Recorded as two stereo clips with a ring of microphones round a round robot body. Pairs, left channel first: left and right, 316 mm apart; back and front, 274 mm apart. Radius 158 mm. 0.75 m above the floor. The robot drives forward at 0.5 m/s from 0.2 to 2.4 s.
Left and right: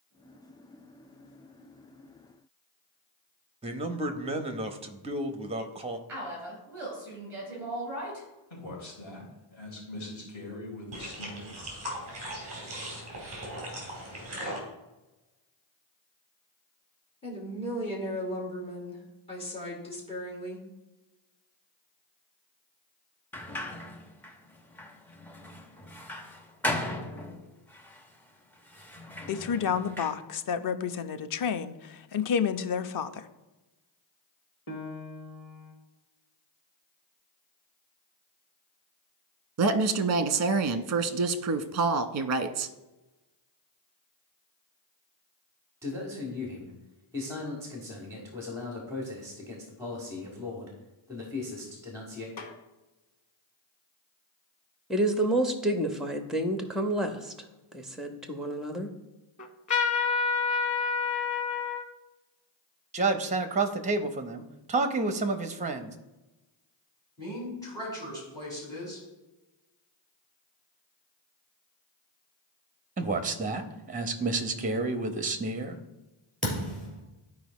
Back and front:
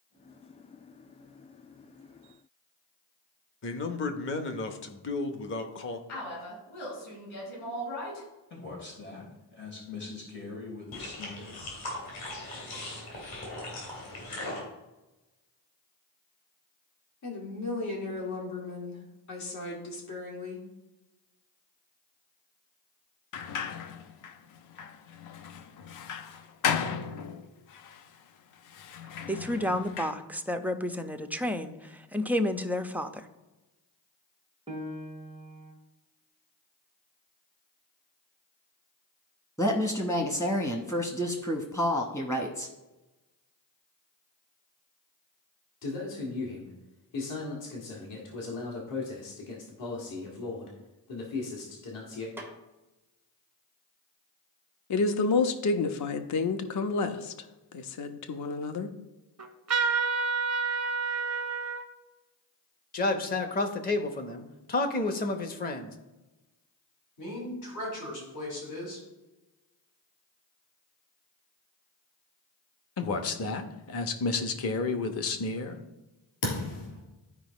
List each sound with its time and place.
3.6 s a man speaking: 155° right, 0.7 m
6.1 s a woman speaking: 145° right, 5 m
8.5 s a man speaking: 130° left, 3.5 m
10.9 s chewing: 160° right, 3 m
17.2 s a woman speaking: 160° left, 2.5 m
23.3 s a sliding door: 175° left, 0.6 m
29.3 s a woman speaking: 85° left, 0.6 m
34.7 s a piano: 60° left, 1.3 m
39.6 s a woman speaking: 105° right, 0.7 m
45.8 s a man speaking: 170° right, 1.8 m
52.4 s a snare drum: 80° left, 1.3 m
54.9 s a woman speaking: straight behind, 0.7 m
59.4 s a trumpet: 25° left, 1.0 m
62.9 s a man speaking: 145° right, 0.6 m
67.2 s a woman speaking: 170° left, 5 m
73.0 s a man speaking: 155° right, 0.7 m
76.4 s a thud: straight behind, 3 m